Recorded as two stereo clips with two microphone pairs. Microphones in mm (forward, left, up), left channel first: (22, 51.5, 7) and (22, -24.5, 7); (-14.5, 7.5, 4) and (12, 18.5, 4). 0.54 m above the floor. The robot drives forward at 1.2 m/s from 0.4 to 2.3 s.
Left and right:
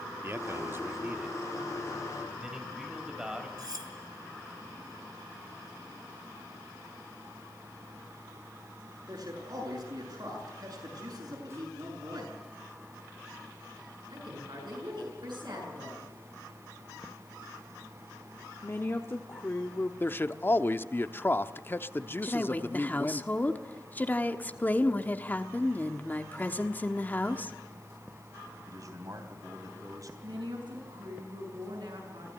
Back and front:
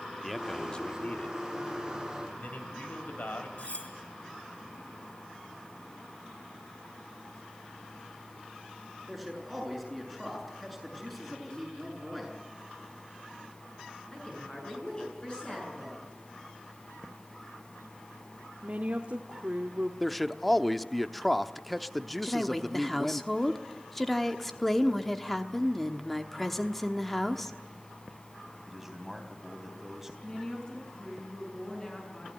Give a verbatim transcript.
The echo is repeated. And then he wheeled about. There should always be a trough to catch the juices of the meat when boiling. I can hardly wait for Saturday. Many of the crew will... There should always be a trough to catch the juices of the meat when... Should I wake the household? When... Should I explain what had happened and my presence in the house? It is remarkable that those... Many of the crew were worn out by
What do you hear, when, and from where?
0.2 s a man speaking: 65° right, 0.7 m; by 3.5 s 170° right, 2 m
3.6 s cutlery clinking: 120° right, 3 m
9.1 s a man speaking: 65° right, 7.5 m
14.1 s a woman speaking: 95° right, 8 m
18.6 s a woman speaking: 45° left, 1.1 m
20.0 s a man speaking: 120° left, 0.7 m
22.2 s a woman speaking: 130° left, 1.2 m
28.7 s a man speaking: 50° right, 3 m
30.2 s a woman speaking: 90° right, 7 m